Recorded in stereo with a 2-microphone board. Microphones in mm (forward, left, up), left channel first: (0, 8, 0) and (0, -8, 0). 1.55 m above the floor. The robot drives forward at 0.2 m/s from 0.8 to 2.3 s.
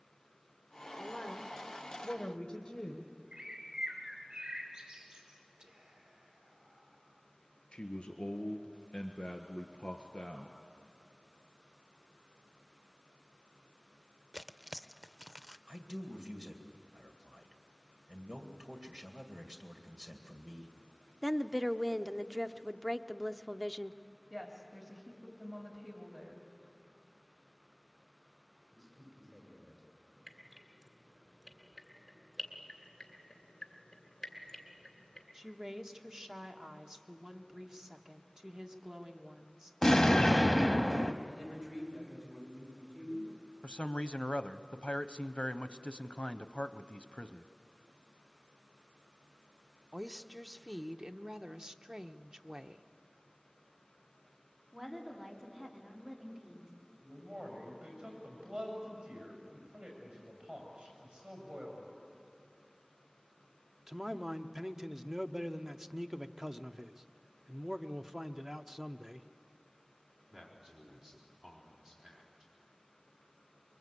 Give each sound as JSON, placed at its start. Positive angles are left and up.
{"t": 1.0, "sound": "a woman speaking", "side_deg": 55, "distance_m": 1.4}
{"t": 3.3, "sound": "a bird", "side_deg": -70, "distance_m": 4.0}
{"t": 5.6, "sound": "whispering", "side_deg": -70, "distance_m": 2.5}
{"t": 7.7, "sound": "a man speaking", "side_deg": 75, "distance_m": 1.7}
{"t": 14.3, "sound": "tearing paper", "side_deg": -35, "distance_m": 0.5}
{"t": 15.7, "sound": "a man speaking", "side_deg": -85, "distance_m": 2.0}
{"t": 21.2, "sound": "a woman speaking", "side_deg": 0, "distance_m": 0.6}
{"t": 24.3, "sound": "a woman speaking", "side_deg": 45, "distance_m": 3.0}
{"t": 28.7, "sound": "a man speaking", "side_deg": -65, "distance_m": 8.0}
{"t": 30.3, "sound": "dripping", "side_deg": 25, "distance_m": 2.5}
{"t": 35.3, "sound": "a woman speaking", "side_deg": -40, "distance_m": 1.5}
{"t": 39.8, "sound": "an explosion", "side_deg": 30, "distance_m": 1.0}
{"t": 41.2, "sound": "a woman speaking", "side_deg": -45, "distance_m": 7.5}
{"t": 43.6, "sound": "a man speaking", "side_deg": 75, "distance_m": 0.7}
{"t": 49.9, "sound": "a woman speaking", "side_deg": -45, "distance_m": 0.8}
{"t": 54.7, "sound": "a woman speaking", "side_deg": -25, "distance_m": 3.5}
{"t": 57.0, "sound": "a man speaking", "side_deg": -85, "distance_m": 6.5}
{"t": 63.9, "sound": "a man speaking", "side_deg": -25, "distance_m": 0.8}
{"t": 70.3, "sound": "a man speaking", "side_deg": -30, "distance_m": 4.5}